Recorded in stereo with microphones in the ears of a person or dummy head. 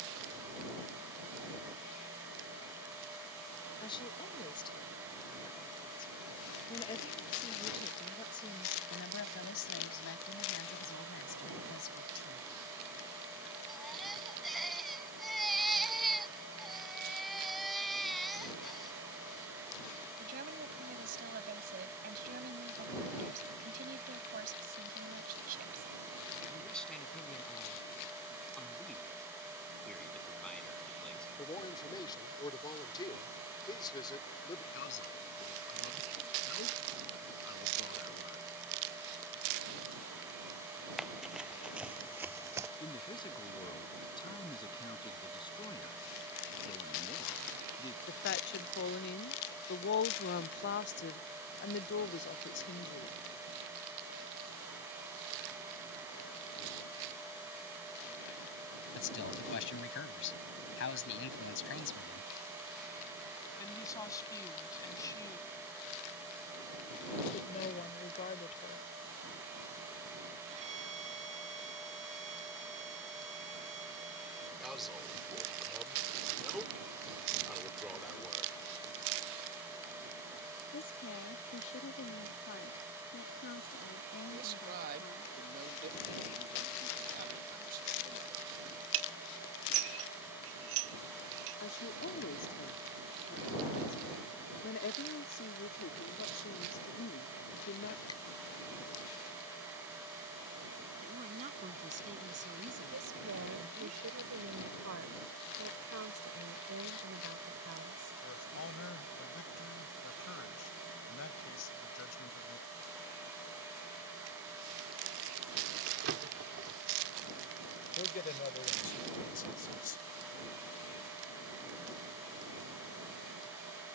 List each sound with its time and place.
3.8 s a woman speaking: 30° left (ahead or behind)
8.9 s a woman speaking: 70° left (ahead or behind)
13.7 s a baby crying: 5° left (ahead or behind)
20.2 s a woman speaking: 45° right (ahead or behind)
26.5 s a man speaking: 10° left (ahead or behind)
31.4 s a man speaking: 25° left (ahead or behind)
34.7 s a man speaking: 65° left (ahead or behind)
41.0 s running footsteps: 5° left (ahead or behind); by 42.7 s 15° right (ahead or behind)
42.8 s a man speaking: 20° left (ahead or behind)
48.1 s a woman speaking: 60° left (ahead or behind)
58.9 s a man speaking: 70° left (ahead or behind)
63.6 s a woman speaking: 25° left (ahead or behind)
67.3 s a woman speaking: 35° left (ahead or behind)
70.5 s a violin: 40° right (ahead or behind)
74.6 s a man speaking: 5° left (ahead or behind)
80.7 s a woman speaking: 75° left (ahead or behind)
84.3 s a man speaking: 50° right (ahead or behind)
88.9 s dishes clattering: 70° right (ahead or behind)
91.6 s a woman speaking: 65° left (ahead or behind)
98.1 s a finger snap: 25° left (ahead or behind)
101.0 s a woman speaking: 40° right (ahead or behind)
102.9 s a woman speaking: 85° right
108.2 s a man speaking: 80° left
115.9 s a drawer: 55° right (ahead or behind)
118.0 s a man speaking: 45° left (ahead or behind)